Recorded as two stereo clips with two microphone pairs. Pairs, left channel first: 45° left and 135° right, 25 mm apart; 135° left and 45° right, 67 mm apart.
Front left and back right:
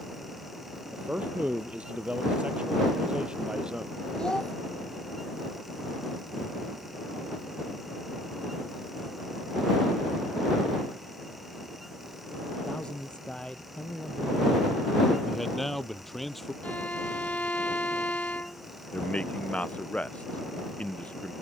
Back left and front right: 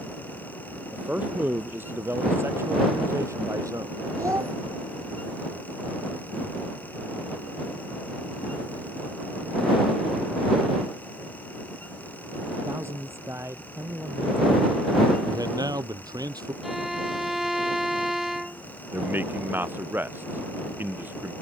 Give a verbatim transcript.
The first move is to develop a sectional organization by zone. Thousands died, everyone had now been transferred. They're making mass arrests indiscriminately.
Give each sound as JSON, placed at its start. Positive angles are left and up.
{"t": 0.9, "sound": "a man speaking", "azimuth_deg": -115}
{"t": 4.2, "sound": "a child speaking", "azimuth_deg": -10}
{"t": 12.7, "sound": "a man speaking", "azimuth_deg": 0}
{"t": 15.2, "sound": "a man speaking", "azimuth_deg": -30}
{"t": 16.6, "sound": "a violin", "azimuth_deg": 40}
{"t": 18.9, "sound": "a man speaking", "azimuth_deg": 15}